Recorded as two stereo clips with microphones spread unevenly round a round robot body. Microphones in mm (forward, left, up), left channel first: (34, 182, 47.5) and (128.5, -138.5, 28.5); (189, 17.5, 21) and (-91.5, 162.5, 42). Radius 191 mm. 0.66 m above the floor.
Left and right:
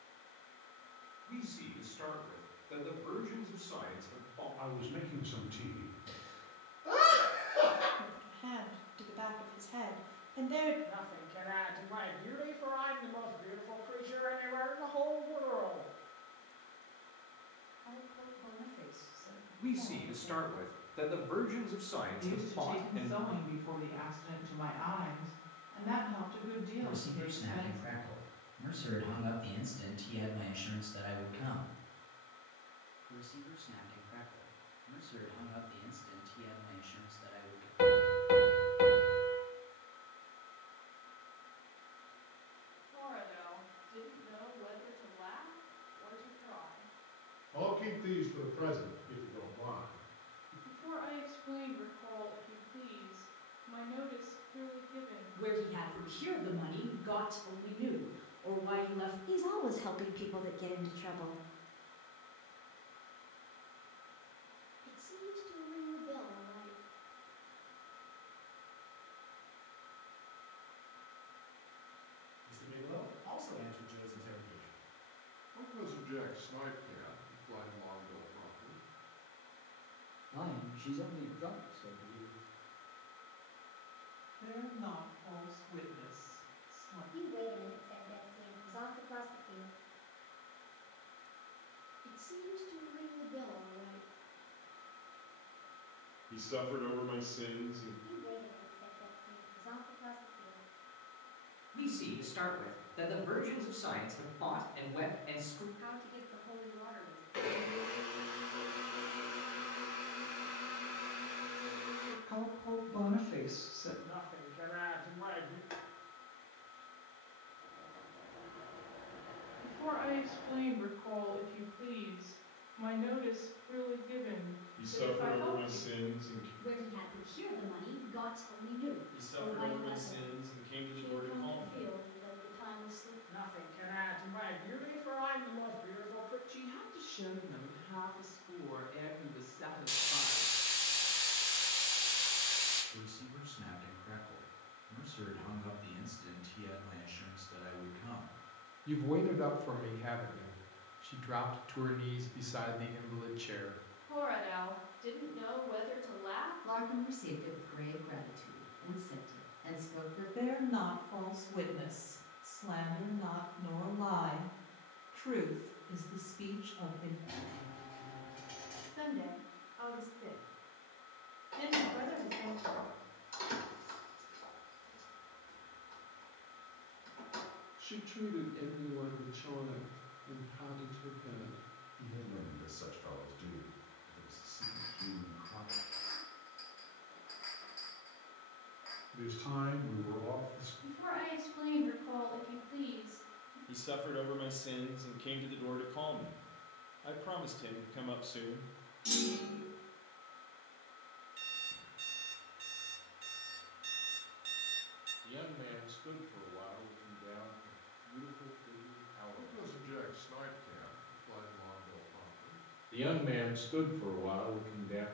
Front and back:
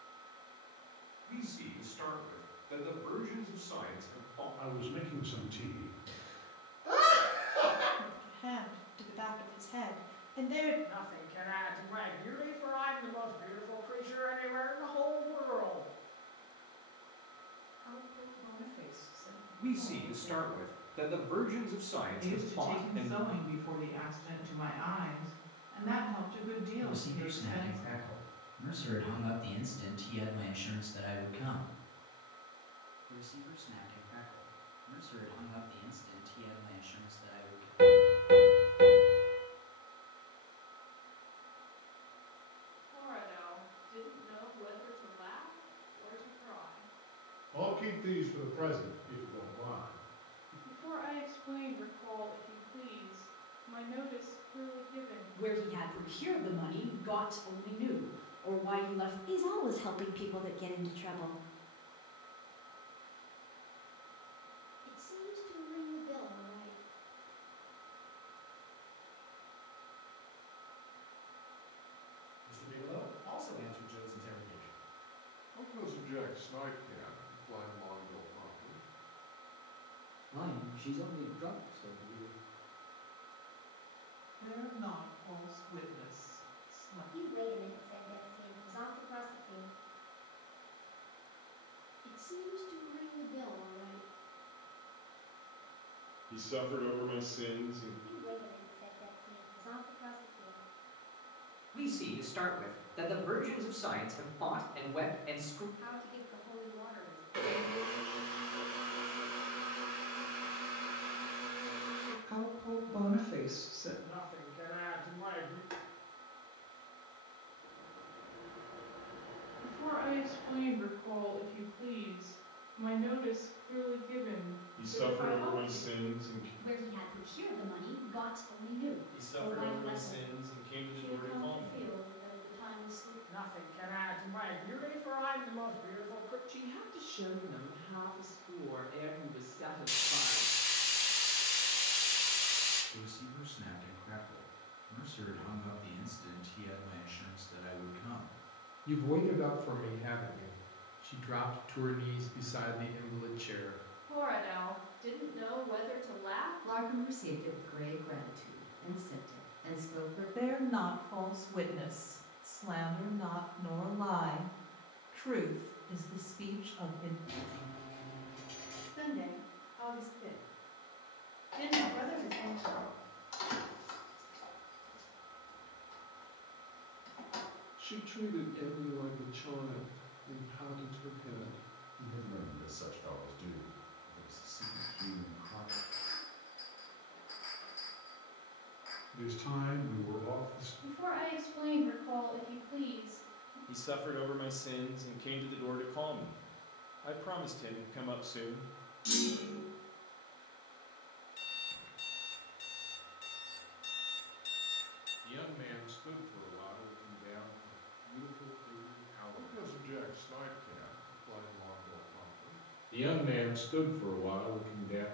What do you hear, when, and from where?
1.3 s a man speaking: 175° left, 1.3 m
4.6 s a man speaking: 145° right, 0.9 m
6.1 s laughter: straight behind, 1.5 m
8.0 s a woman speaking: 40° right, 0.6 m
10.8 s a woman speaking: 5° right, 0.9 m
17.8 s a woman speaking: 105° left, 1.4 m
19.6 s a man speaking: 160° right, 0.5 m
22.2 s a woman speaking: 160° left, 0.8 m
26.8 s a man speaking: 5° right, 1.6 m
33.1 s a man speaking: 160° left, 0.7 m
37.8 s a piano: 95° left, 0.8 m
42.9 s a woman speaking: 55° left, 1.5 m
47.5 s a man speaking: 120° left, 1.1 m
50.6 s a woman speaking: 125° right, 0.7 m
55.4 s a woman speaking: 60° right, 0.9 m
59.3 s a woman speaking: 30° left, 0.6 m
64.8 s a woman speaking: 160° right, 0.9 m
72.5 s a man speaking: 75° right, 1.0 m
75.5 s a man speaking: 50° right, 0.6 m
80.3 s a man speaking: 115° left, 1.5 m
84.4 s a woman speaking: 110° left, 2.0 m
87.1 s a woman speaking: 25° left, 1.3 m
92.0 s a woman speaking: 110° right, 0.6 m
96.3 s a man speaking: 150° right, 0.7 m
98.0 s a woman speaking: 135° left, 0.7 m
101.7 s a man speaking: 60° left, 1.4 m
105.8 s a woman speaking: 20° right, 0.9 m
107.3 s a blender: 120° left, 0.9 m
112.3 s a woman speaking: 75° left, 1.2 m
114.0 s a woman speaking: 5° left, 0.9 m
115.7 s boiling: 110° left, 0.9 m
119.6 s a woman speaking: 120° left, 1.8 m
124.8 s a man speaking: 130° left, 1.1 m
126.6 s a woman speaking: 175° left, 1.7 m
129.1 s a man speaking: 50° right, 1.2 m
130.9 s a woman speaking: 155° left, 1.4 m
133.3 s a woman speaking: 50° left, 1.1 m
136.5 s a woman speaking: 120° left, 1.5 m
139.9 s frying: 30° left, 1.0 m
142.9 s a man speaking: 25° left, 1.9 m
148.9 s a man speaking: 10° left, 0.8 m
154.1 s a woman speaking: 100° left, 1.2 m
156.6 s a woman speaking: 125° left, 1.4 m
160.3 s a woman speaking: 60° left, 0.9 m
167.2 s a squeak: 20° left, 1.8 m
169.0 s a woman speaking: 65° right, 0.9 m
171.5 s keys jangling: 10° right, 1.3 m
177.8 s a woman speaking: 140° right, 0.7 m
182.0 s a man speaking: 105° left, 1.0 m
184.6 s a clink: 25° left, 1.1 m
189.1 s a man speaking: 5° left, 0.9 m
190.8 s a woman speaking: 90° left, 1.7 m
193.7 s a man speaking: 40° left, 0.6 m
199.1 s a clunk: 15° left, 1.3 m
201.4 s an alarm clock: 25° right, 0.6 m
205.2 s a man speaking: 5° right, 0.6 m
209.3 s a man speaking: 100° left, 0.6 m
212.9 s a man speaking: 20° left, 1.5 m